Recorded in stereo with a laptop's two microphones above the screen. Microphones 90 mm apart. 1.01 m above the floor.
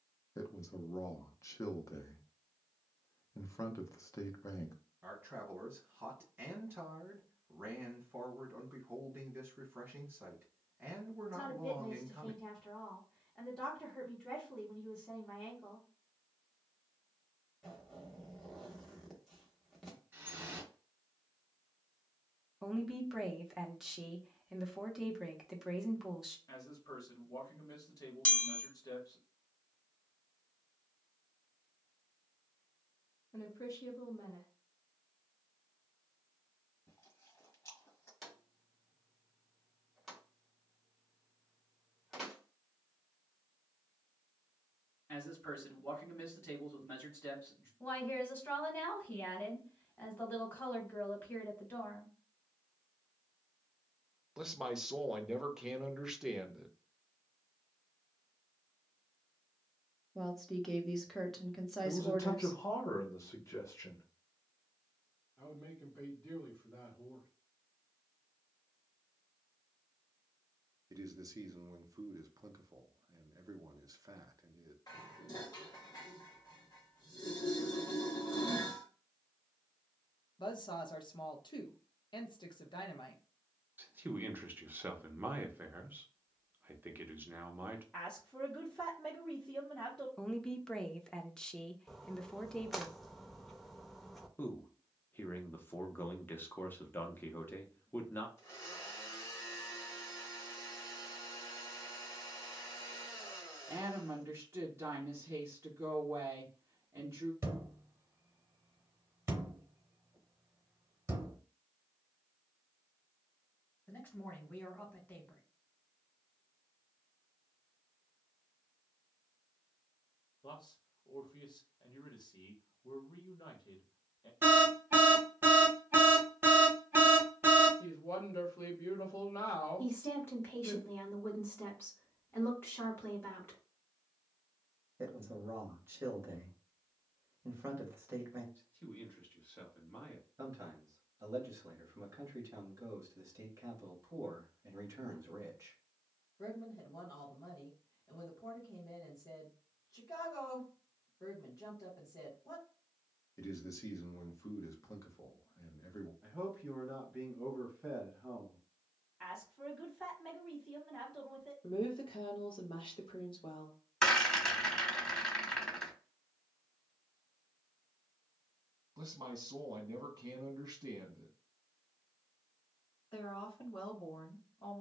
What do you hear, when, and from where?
0.3 s a man speaking: 35° left (ahead or behind), 0.6 m
5.0 s a man speaking: 25° right (ahead or behind), 1.2 m
11.3 s a woman speaking: 5° left (ahead or behind), 0.7 m
17.6 s a zipper: 5° left (ahead or behind), 0.7 m
20.1 s dripping: 20° right (ahead or behind), 1.2 m
22.6 s a woman speaking: 5° right (ahead or behind), 0.6 m
26.5 s a man speaking: 45° left (ahead or behind), 1.0 m
28.2 s a chime: 15° left (ahead or behind), 0.8 m
33.3 s a woman speaking: 40° left (ahead or behind), 0.6 m
36.9 s chewing: 35° left (ahead or behind), 1.0 m
38.2 s a drawer: centre (ahead or behind), 1.0 m
45.1 s a man speaking: 25° left (ahead or behind), 1.3 m
47.8 s a woman speaking: 25° left (ahead or behind), 1.2 m
54.4 s a man speaking: 5° right (ahead or behind), 0.6 m
60.1 s a woman speaking: centre (ahead or behind), 0.6 m
61.8 s a man speaking: 35° left (ahead or behind), 1.1 m
65.4 s a man speaking: 10° left (ahead or behind), 0.7 m
70.9 s a man speaking: 40° right (ahead or behind), 0.5 m
74.9 s dishes clattering: 45° left (ahead or behind), 0.9 m
80.4 s a woman speaking: 60° left (ahead or behind), 0.5 m
83.8 s a man speaking: 20° right (ahead or behind), 0.6 m
87.9 s a woman speaking: centre (ahead or behind), 0.7 m
90.2 s a woman speaking: 10° left (ahead or behind), 0.5 m
91.9 s a splash: centre (ahead or behind), 0.6 m
94.4 s a man speaking: 25° left (ahead or behind), 0.6 m
98.4 s a blender: 35° left (ahead or behind), 1.0 m
103.7 s a woman speaking: 35° right (ahead or behind), 0.8 m
107.4 s a thud: 30° right (ahead or behind), 1.0 m
113.9 s a man speaking: 20° left (ahead or behind), 1.1 m
120.4 s a man speaking: 55° left (ahead or behind), 0.8 m
124.4 s an alarm: 25° right (ahead or behind), 0.7 m
127.8 s a woman speaking: 35° left (ahead or behind), 0.7 m
129.8 s a woman speaking: 25° left (ahead or behind), 0.9 m
135.0 s a man speaking: 30° right (ahead or behind), 1.0 m
138.6 s a man speaking: 20° left (ahead or behind), 0.9 m
140.4 s a man speaking: 35° right (ahead or behind), 1.0 m
146.4 s a woman speaking: 40° left (ahead or behind), 1.2 m
153.4 s a man speaking: 35° left (ahead or behind), 0.6 m
156.2 s a man speaking: 15° right (ahead or behind), 1.2 m
159.2 s a woman speaking: 5° right (ahead or behind), 1.0 m
161.6 s a woman speaking: 75° left (ahead or behind), 0.9 m
164.0 s a rattle: 10° left (ahead or behind), 0.9 m
169.0 s a man speaking: 50° right (ahead or behind), 1.1 m
173.1 s a woman speaking: 70° left (ahead or behind), 0.9 m